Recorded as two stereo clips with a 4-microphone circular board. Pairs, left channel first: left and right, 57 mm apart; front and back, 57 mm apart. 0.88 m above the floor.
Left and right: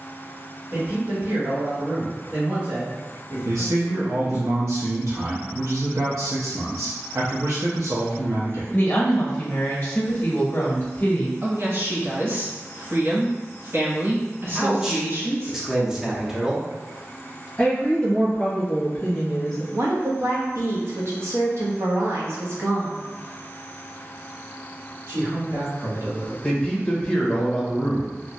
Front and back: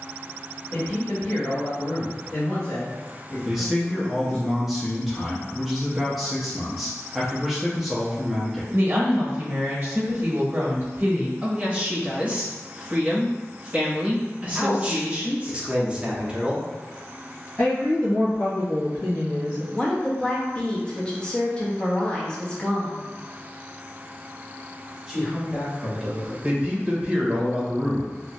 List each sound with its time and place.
0.7 s a man speaking: 65° right, 1.5 m
3.5 s a man speaking: 90° right, 0.6 m
8.7 s a woman speaking: 140° left, 0.8 m
11.4 s a woman speaking: 125° right, 1.2 m
14.6 s a man speaking: 155° right, 0.7 m
17.6 s a woman speaking: 25° left, 1.1 m
19.7 s a woman speaking: 70° right, 0.8 m
25.1 s a man speaking: 95° right, 1.3 m
26.4 s a man speaking: 150° left, 0.9 m